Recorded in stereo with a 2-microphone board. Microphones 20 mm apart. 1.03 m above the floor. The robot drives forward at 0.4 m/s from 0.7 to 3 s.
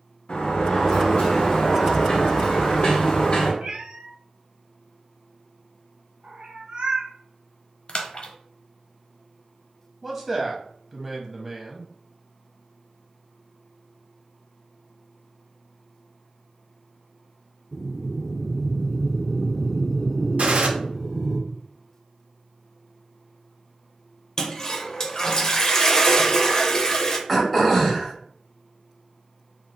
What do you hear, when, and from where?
0.3 s a sliding door: 70° left (ahead or behind), 1.6 m; by 3.5 s 45° left (ahead or behind), 2 m
3.6 s a cat meowing: 45° right (ahead or behind), 0.5 m
7.9 s a splash: 45° left (ahead or behind), 0.6 m
10.0 s a man speaking: 15° right (ahead or behind), 0.7 m
17.7 s breathing: 5° right (ahead or behind), 0.7 m
20.4 s a gunshot: 80° right, 0.6 m
24.4 s a toilet flushing: 20° left (ahead or behind), 0.5 m
27.3 s throat clearing: 5° left (ahead or behind), 1.2 m